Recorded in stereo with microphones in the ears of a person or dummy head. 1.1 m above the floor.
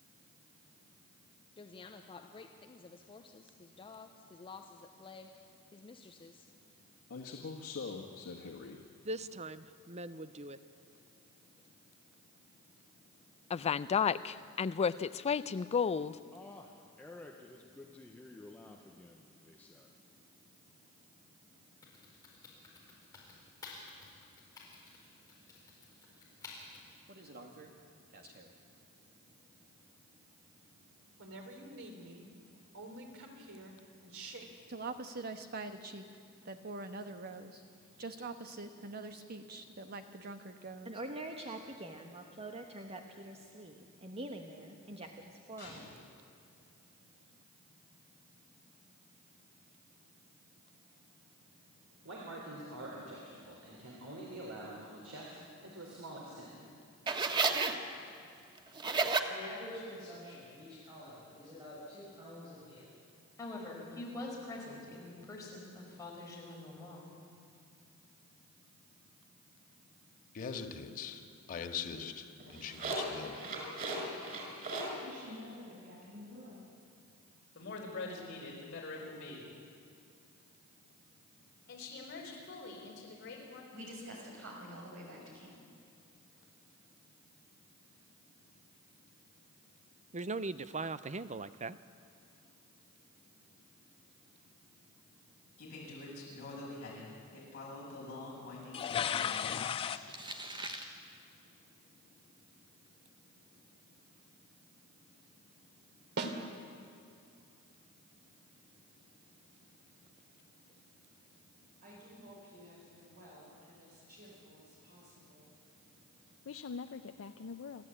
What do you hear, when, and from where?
1.6 s a woman speaking: 25° left (ahead or behind), 0.8 m
7.1 s a man speaking: 75° left (ahead or behind), 1.8 m
9.1 s a woman speaking: 30° right (ahead or behind), 0.6 m
13.5 s a woman speaking: 35° left (ahead or behind), 0.5 m
16.3 s a man speaking: 5° left (ahead or behind), 1.1 m
21.8 s typing on a keyboard: 20° left (ahead or behind), 4.5 m
27.1 s a man speaking: 50° right (ahead or behind), 2 m
31.2 s a woman speaking: 75° right (ahead or behind), 4 m
34.7 s a woman speaking: 50° right (ahead or behind), 1.2 m
40.9 s a woman speaking: 30° right (ahead or behind), 1.2 m
45.6 s a gunshot: 15° left (ahead or behind), 7.5 m
52.0 s a man speaking: 85° right, 4 m
57.1 s a zipper: 25° right (ahead or behind), 1.6 m
59.3 s a man speaking: 20° right (ahead or behind), 7.5 m
63.4 s a woman speaking: 15° left (ahead or behind), 5.5 m
70.3 s a man speaking: 50° left (ahead or behind), 1.7 m
72.4 s a drawer: 50° right (ahead or behind), 6 m
75.0 s a woman speaking: 50° right (ahead or behind), 10 m
77.5 s a man speaking: 60° left (ahead or behind), 5 m
81.7 s a woman speaking: 55° left (ahead or behind), 4.5 m
83.7 s a woman speaking: 65° right (ahead or behind), 6.5 m
90.1 s a man speaking: 35° right (ahead or behind), 0.5 m
95.6 s a man speaking: 50° left (ahead or behind), 7.5 m
98.7 s a toilet flushing: 30° left (ahead or behind), 0.6 m
100.1 s crumpling: 25° right (ahead or behind), 1.2 m
106.2 s a snare drum: 60° right (ahead or behind), 2 m
111.8 s a woman speaking: 50° right (ahead or behind), 6 m
116.5 s a woman speaking: 65° left (ahead or behind), 0.6 m